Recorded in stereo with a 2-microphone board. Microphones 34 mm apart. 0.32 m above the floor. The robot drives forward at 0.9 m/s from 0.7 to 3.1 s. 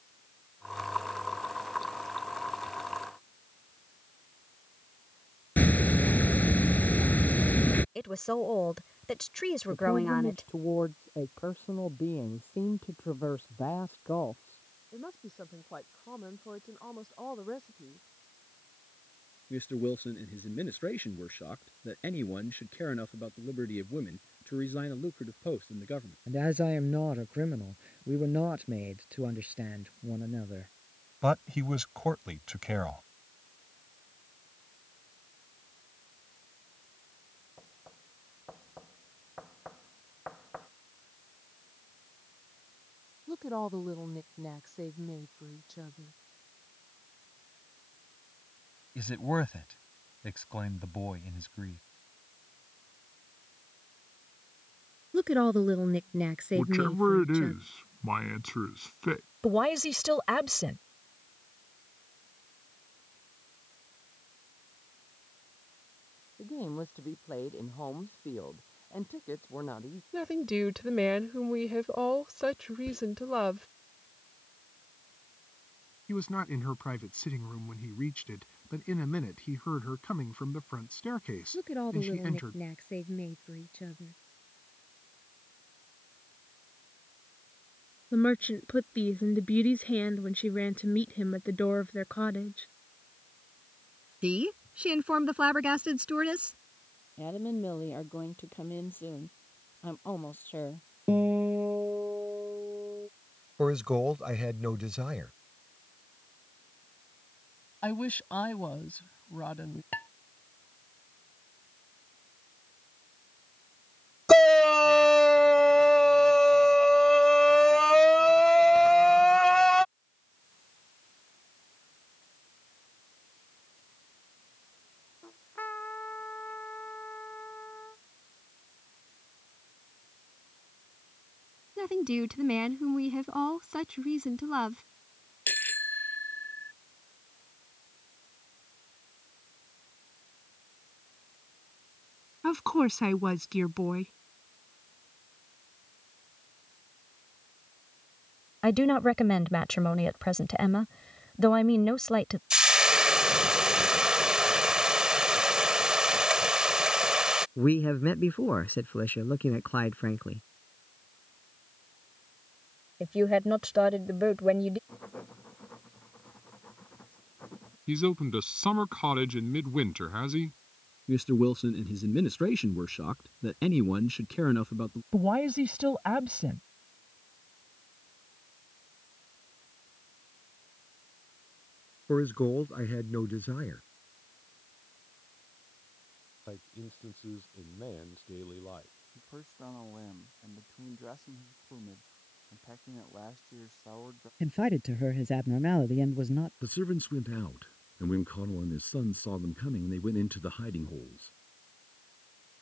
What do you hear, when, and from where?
5.6 s ticking: 60° left (ahead or behind)
8.0 s a woman speaking: 15° left (ahead or behind)
9.7 s a woman speaking: 80° left
14.9 s a woman speaking: 15° left (ahead or behind)
19.5 s a man speaking: 75° left (ahead or behind)
26.3 s a man speaking: 50° right (ahead or behind)
31.2 s a man speaking: 15° right (ahead or behind)
37.6 s knocking: 5° left (ahead or behind)
43.3 s a woman speaking: 5° right (ahead or behind)
49.0 s a man speaking: 45° left (ahead or behind)
55.1 s a woman speaking: 30° right (ahead or behind)
56.5 s a man speaking: 5° right (ahead or behind)
59.4 s a woman speaking: 5° right (ahead or behind)
66.4 s a woman speaking: 85° left
70.1 s a woman speaking: 15° right (ahead or behind)
72.9 s whispering: 25° left (ahead or behind)
76.1 s a man speaking: 40° left (ahead or behind)
81.5 s a woman speaking: 45° left (ahead or behind)
88.1 s a woman speaking: 50° left (ahead or behind)
94.2 s a woman speaking: 40° right (ahead or behind)
97.2 s a woman speaking: 80° left
101.1 s a guitar: 50° right (ahead or behind)
103.6 s a man speaking: 25° right (ahead or behind)
107.8 s a woman speaking: 55° left (ahead or behind)
109.9 s dishes clattering: 70° left (ahead or behind)
114.3 s a shout: 15° left (ahead or behind)
125.2 s a trumpet: 65° left (ahead or behind)
131.8 s a woman speaking: 25° right (ahead or behind)
135.5 s a bicycle bell: 80° left
142.4 s a woman speaking: centre (ahead or behind)
148.6 s a woman speaking: 20° left (ahead or behind)
152.5 s frying: 25° right (ahead or behind)
157.6 s a man speaking: 70° left (ahead or behind)
163.0 s a woman speaking: 25° right (ahead or behind)
164.9 s writing: 55° left (ahead or behind)
167.9 s a man speaking: 30° right (ahead or behind)
171.1 s a man speaking: 5° right (ahead or behind)
175.1 s a woman speaking: 45° right (ahead or behind)
182.1 s a man speaking: 75° left (ahead or behind)
186.4 s a man speaking: 65° left (ahead or behind)
189.2 s a man speaking: 5° left (ahead or behind)
194.4 s a man speaking: 20° right (ahead or behind)
196.6 s a man speaking: 65° left (ahead or behind)